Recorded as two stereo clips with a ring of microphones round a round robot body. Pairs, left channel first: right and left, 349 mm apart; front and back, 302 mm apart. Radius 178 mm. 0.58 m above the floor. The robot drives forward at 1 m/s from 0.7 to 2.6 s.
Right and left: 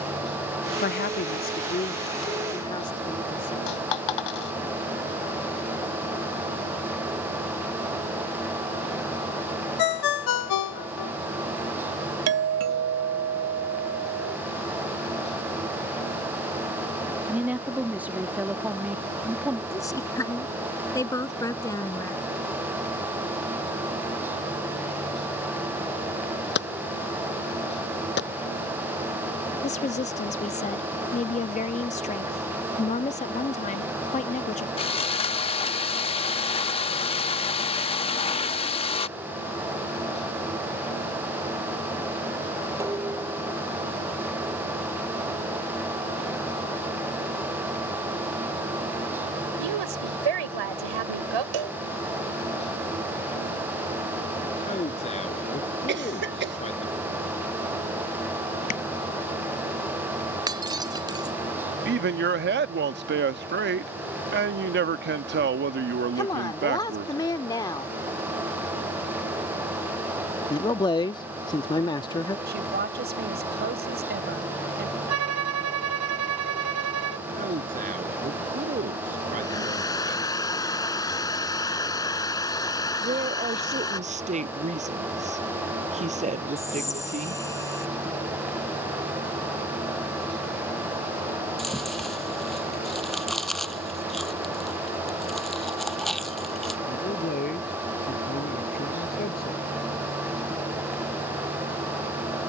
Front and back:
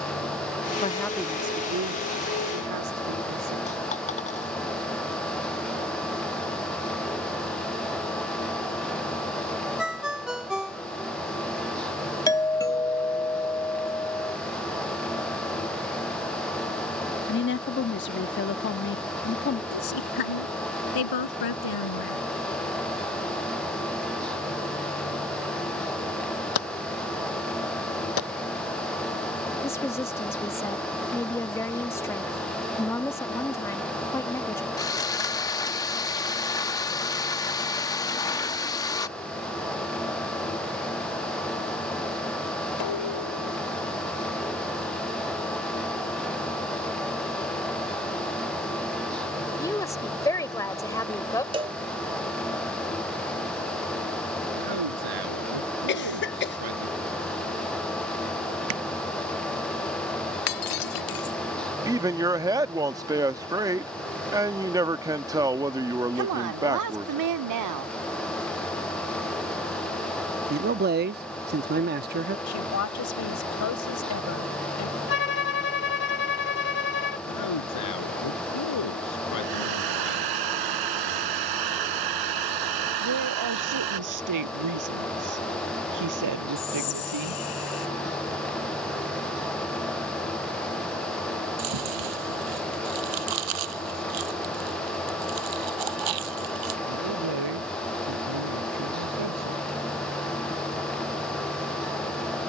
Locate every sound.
0.8 s a woman speaking: 50° right; by 3.6 s 165° right
3.7 s a dropped coin: 70° right
9.8 s a ringtone: 90° right
12.3 s a doorbell: 75° left
17.3 s a woman speaking: 5° left
19.7 s a woman speaking: 10° right
26.6 s hammering: 30° right
29.6 s a woman speaking: 65° right
34.8 s sawing: 55° right
42.8 s dishes clattering: 10° left
49.6 s a woman speaking: 80° left
51.5 s a cowbell: 105° left
54.6 s a man speaking: 165° right
55.9 s a cough: 40° left
58.7 s tapping: 155° right
60.5 s breaking glass: 10° left
61.9 s a man speaking: 110° left
66.2 s a woman speaking: 170° right
70.5 s a man speaking: 160° right
72.5 s a woman speaking: 25° left
75.1 s a violin: 50° left
77.3 s a man speaking: 20° left
79.4 s a hair dryer: 170° right
83.0 s a woman speaking: 160° left
86.6 s whispering: 10° right
91.6 s chewing: straight behind
96.9 s a man speaking: 155° right